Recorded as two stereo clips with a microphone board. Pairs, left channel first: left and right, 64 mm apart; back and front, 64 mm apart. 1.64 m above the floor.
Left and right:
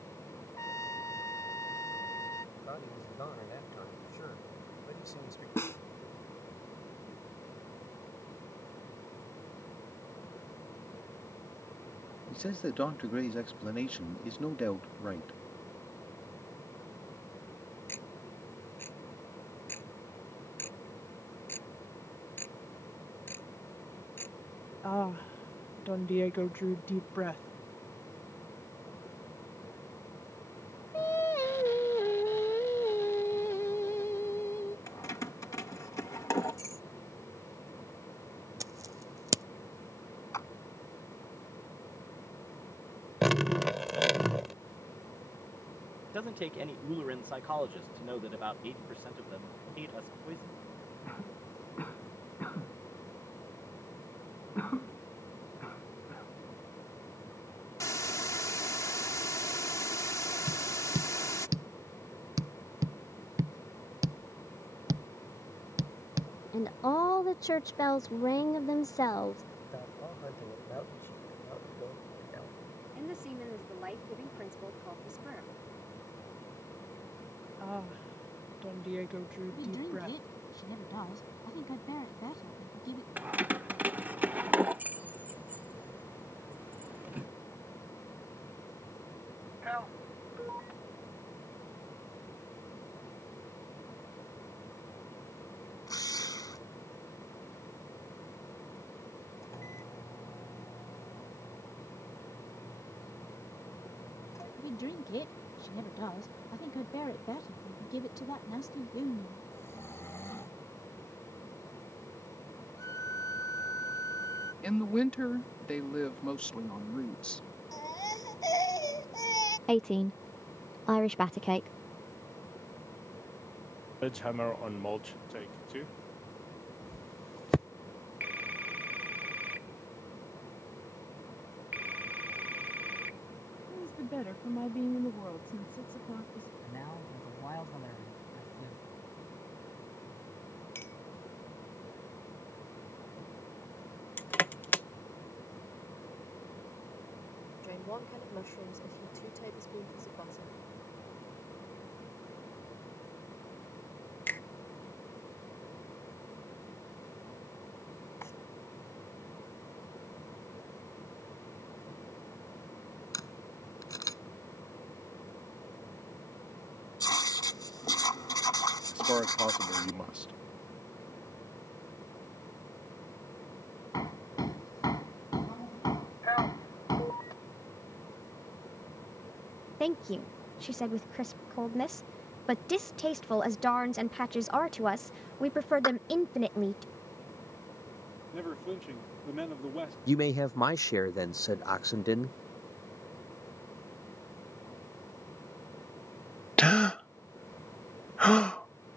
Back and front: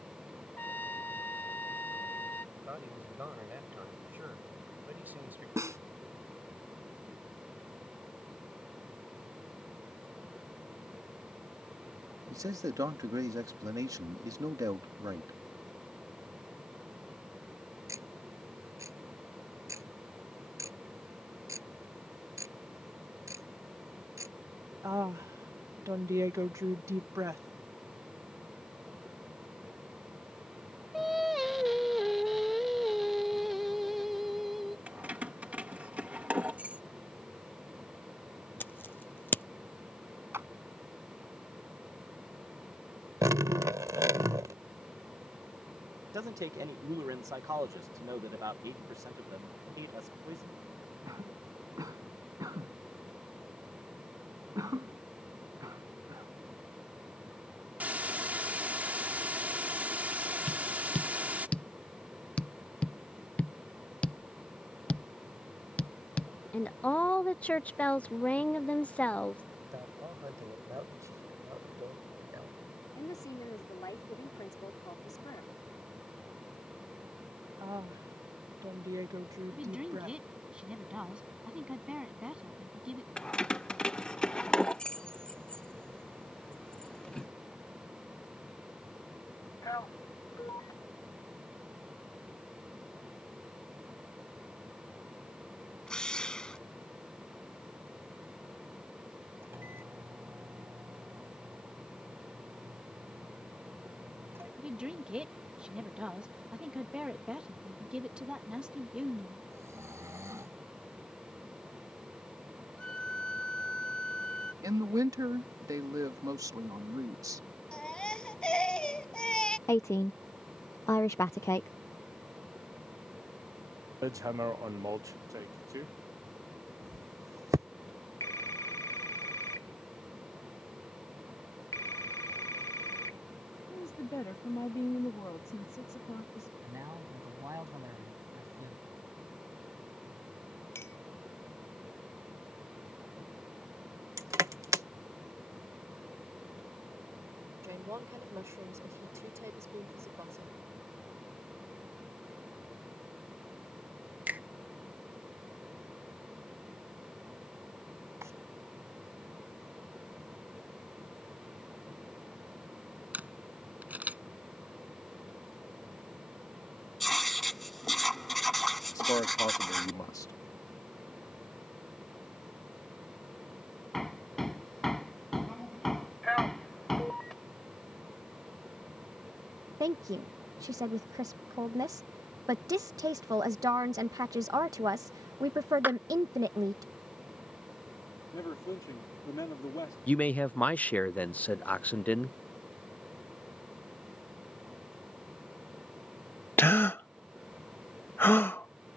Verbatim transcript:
Thought he was a goner that time, sure, but he seems to be. He says that Doctor Gray's explanation is no doubt right. Ah, Don Diego drew a deep breath. It doesn't take any Ulleran psychologist to know that about eighty percent of them hate us poison. And all the church bells rang of themselves. Stop all hunting at Mountain Cheek, Mountain Goat, and Elk. And the semen is the life-giving principle called the sperm. Ah, Don Diego drew a deep drink breath. It. She never does. I think I'd bear it better than to give it to her. Help! You drink it. She never does. I think I'd bear it better than to give it to that nasty union. In the winter, they live mostly on roots. eighteen. Irish batter cake. Sledgehammer on mulch, take two. Who's the better for my being in the world since six o'clock this... And now for the wild hilarity, Act three. Drain one can of mushrooms and heat two tablespoonfuls of butter. As far as possible, you must. Thank you, she said with crisp coldness. But distasteful as darns and patches are to us, we prefer them infinitely. Never flinching, the men of the West. You may have my share then, said Oxenden.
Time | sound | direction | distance
0.6 | a trumpet | 125° left | ?
2.5 | a man speaking | 60° left | ?
5.6 | a snare drum | 40° left | ?
12.3 | a man speaking | 20° left | ?
17.9 | ticking | 35° left | ?
24.8 | a woman speaking | 35° left | ?
30.9 | singing | 90° left | ?
34.9 | keys jangling | 65° left | ?
38.6 | scissors | 120° right | ?
40.3 | a clap | 50° left | ?
43.2 | dripping | 5° right | ?
46.1 | a man speaking | 30° right | ?
51.0 | a cough | 30° left | ?
57.8 | a hiss | 65° left | ?
60.5 | tapping | 110° right | ?
66.5 | a woman speaking | 115° left | ?
69.7 | a man speaking | 40° left | ?
73.0 | a woman speaking | 165° right | ?
77.6 | a woman speaking | 15° right | ?
79.5 | a woman speaking | 75° left | ?
83.2 | keys jangling | 120° right | ?
89.6 | a man speaking | 160° right | ?
95.9 | a drill | 105° left | ?
99.4 | a microwave | 55° left | ?
104.6 | a woman speaking | 75° left | ?
109.5 | snoring | 40° left | ?
112.8 | a violin | 110° left | ?
114.6 | a woman speaking | 15° left | ?
117.7 | a baby crying | 105° left | ?
119.7 | a woman speaking | 165° left | ?
124.0 | hammering | 10° left | ?
128.2 | a phone ringing | 150° right | ?
133.7 | a woman speaking | 150° left | ?
136.6 | a man speaking | 45° left | ?
140.8 | a clink | 135° left | ?
144.2 | crushing | 30° left | ?
147.6 | a woman speaking | 45° left | ?
154.3 | a finger snap | 50° left | ?
158.2 | a drawer | 45° left | ?
163.1 | a camera shutter | 65° left | ?
167.0 | writing | 95° left | ?
168.9 | a man speaking | 165° right | ?
173.9 | hammering | 100° left | ?
176.2 | a man speaking | 95° left | ?
179.8 | a woman speaking | 5° left | ?
185.8 | a clap | 60° left | ?
188.3 | a man speaking | 175° right | ?
190.1 | a man speaking | 115° left | ?
196.6 | a gasp | 150° left | ?